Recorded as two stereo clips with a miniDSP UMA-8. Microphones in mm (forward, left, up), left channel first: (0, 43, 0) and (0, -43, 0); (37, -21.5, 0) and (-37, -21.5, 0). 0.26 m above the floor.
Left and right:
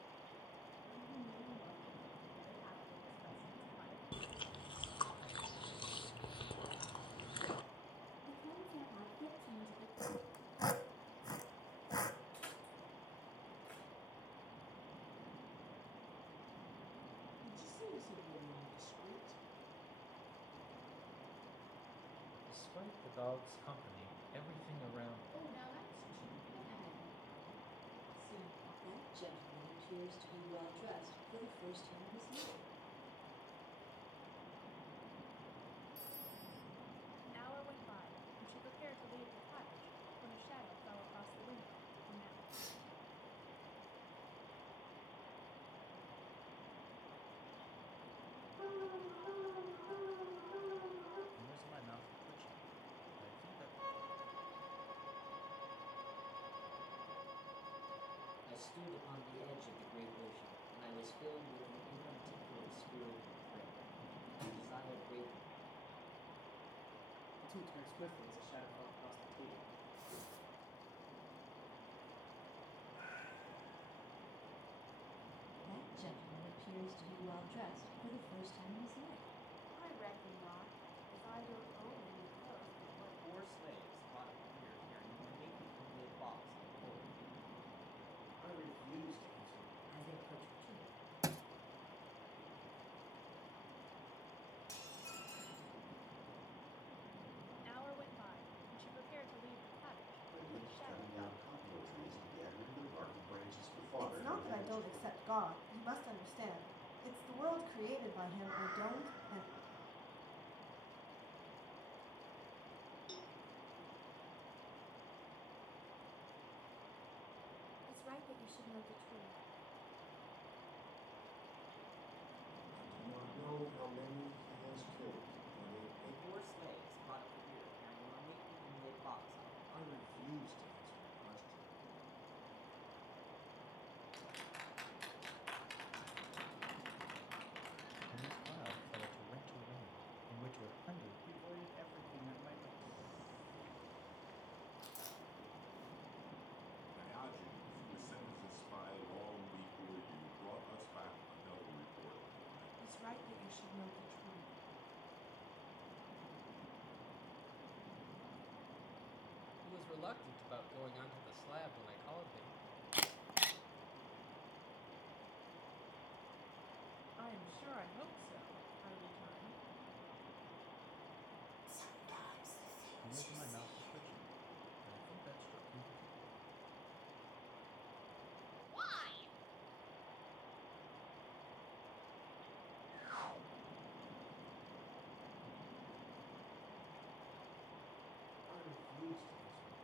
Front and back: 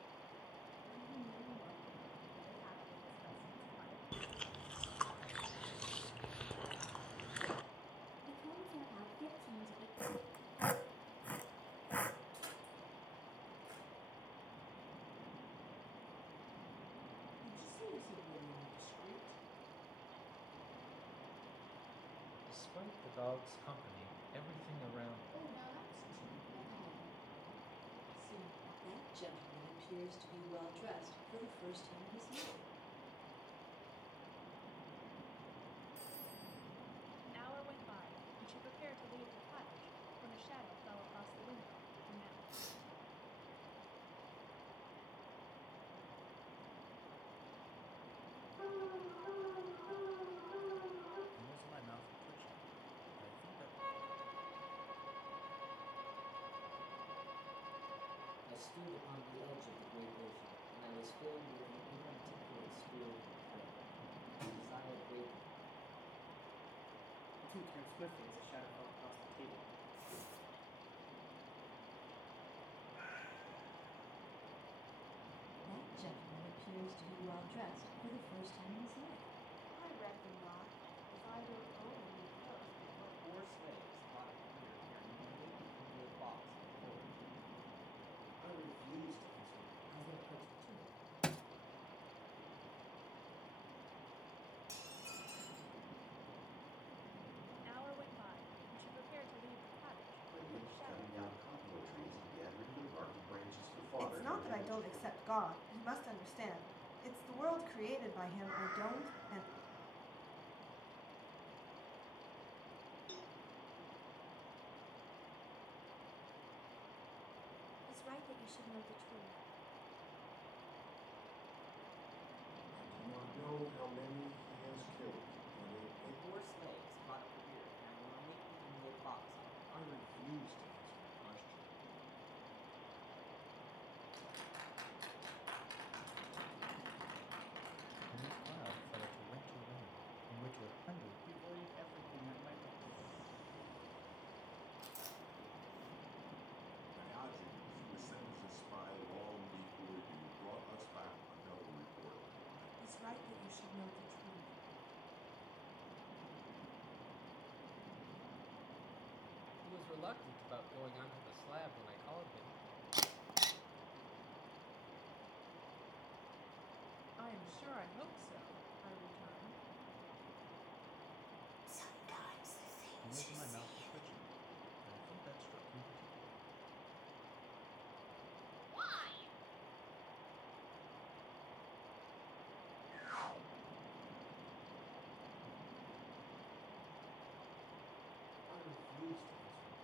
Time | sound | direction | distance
0.8 | a woman speaking | 60° left | 2.5 m
4.1 | chewing | 75° left | 0.7 m
8.2 | a woman speaking | 95° left | 2.5 m
10.0 | sawing | 65° left | 0.9 m
12.3 | crushing | 165° left | 6.5 m
17.4 | a woman speaking | 60° right | 2.5 m
22.3 | a man speaking | 55° left | 1.2 m
25.3 | a woman speaking | 165° left | 5 m
28.8 | a woman speaking | 95° right | 7 m
32.3 | tape being pulled | 95° right | 7 m
36.0 | a phone ringing | 50° right | 2 m
37.3 | a woman speaking | 115° left | 1.1 m
42.5 | tearing paper | 140° right | 6.5 m
48.6 | an alarm | 90° right | 6 m
51.3 | a man speaking | 25° right | 1.0 m
53.8 | a violin | 120° right | 1.5 m
58.5 | a man speaking | 170° left | 3 m
64.4 | a thud | 80° right | 7 m
67.4 | a man speaking | 60° left | 4 m
69.9 | tearing paper | 125° right | 9.5 m
72.9 | a cat meowing | 70° left | 2.5 m
75.7 | a woman speaking | 50° left | 1.7 m
79.8 | a woman speaking | 30° left | 2.0 m
83.2 | a man speaking | straight behind | 1.3 m
88.4 | a man speaking | 165° right | 7 m
89.9 | a man speaking | 155° right | 3 m
91.2 | a thud | 75° right | 0.6 m
94.7 | dishes clattering | 140° left | 4.5 m
97.6 | a woman speaking | 155° left | 1.1 m
100.3 | a man speaking | 120° right | 9.5 m
104.0 | a woman speaking | 85° right | 2.5 m
108.4 | a cat meowing | 135° right | 9 m
113.1 | a cowbell | 65° left | 0.9 m
117.9 | a woman speaking | 70° right | 0.9 m
122.7 | a man speaking | 65° right | 8.5 m
126.2 | a man speaking | 40° right | 2 m
129.7 | a man speaking | 110° right | 2.5 m
134.1 | a clap | straight behind | 4.5 m
138.1 | a man speaking | 35° right | 1.1 m
141.3 | a man speaking | 135° right | 1.2 m
142.8 | footsteps | 75° right | 0.6 m
144.8 | chewing | 135° left | 2 m
147.0 | a man speaking | 150° left | 3.5 m
152.8 | a woman speaking | 155° left | 1.9 m
159.7 | a man speaking | 160° left | 1.2 m
162.9 | a camera shutter | 155° right | 0.5 m
167.2 | a woman speaking | 120° right | 1.1 m
171.7 | whispering | 90° right | 8 m
173.0 | a man speaking | 115° right | 1.0 m
178.7 | a shout | 160° left | 1.3 m
182.9 | a whoosh | 95° right | 8 m
188.5 | a man speaking | 165° right | 7.5 m